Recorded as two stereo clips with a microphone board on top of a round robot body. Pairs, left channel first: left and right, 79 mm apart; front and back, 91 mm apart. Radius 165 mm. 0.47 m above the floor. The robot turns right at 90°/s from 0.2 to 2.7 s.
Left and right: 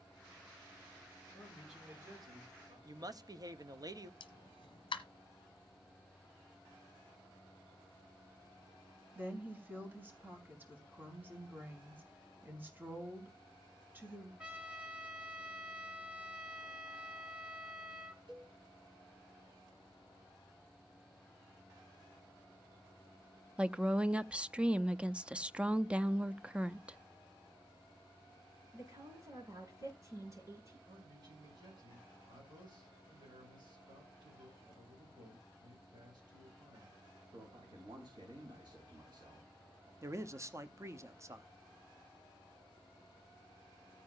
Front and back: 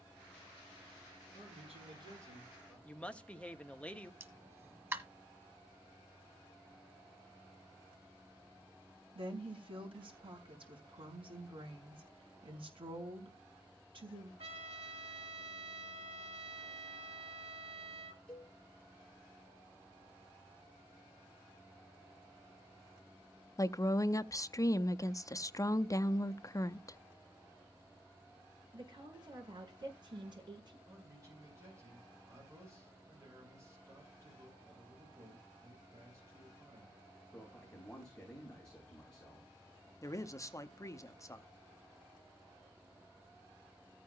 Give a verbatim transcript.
You must behave in a lady. Then he filled his pockets with crumbs and grains and strolled to the like rowing upstream against a strong downward current. The cones are about fifteen to eighteen. So if I can once get in, I said to myself. There is a slight breeze outside.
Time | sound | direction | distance
1.3 | a man speaking | 155° left | 8.5 m
2.9 | a woman speaking | 75° right | 1.4 m
4.2 | a pop | 115° left | 0.9 m
9.2 | a woman speaking | 155° right | 5 m
14.4 | a trumpet | 170° right | 3 m
18.3 | a cowbell | 80° right | 9 m
23.6 | a woman speaking | 20° right | 0.7 m
28.7 | a woman speaking | 140° right | 6.5 m
30.9 | a man speaking | 120° right | 8 m
37.3 | a man speaking | 80° right | 5.5 m
40.0 | a man speaking | 45° right | 1.4 m